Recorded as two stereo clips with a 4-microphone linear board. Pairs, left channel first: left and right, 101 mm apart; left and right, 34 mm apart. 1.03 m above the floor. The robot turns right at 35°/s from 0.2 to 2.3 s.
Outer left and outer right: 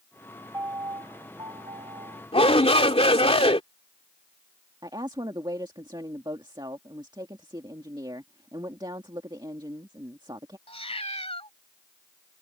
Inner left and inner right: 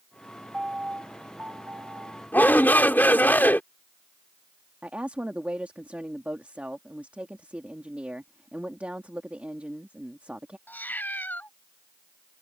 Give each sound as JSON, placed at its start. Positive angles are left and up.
{"t": 0.5, "sound": "a piano", "azimuth_deg": -150}
{"t": 2.3, "sound": "a shout", "side_deg": 70}
{"t": 4.8, "sound": "a woman speaking", "side_deg": -45}
{"t": 10.7, "sound": "a cat meowing", "side_deg": 75}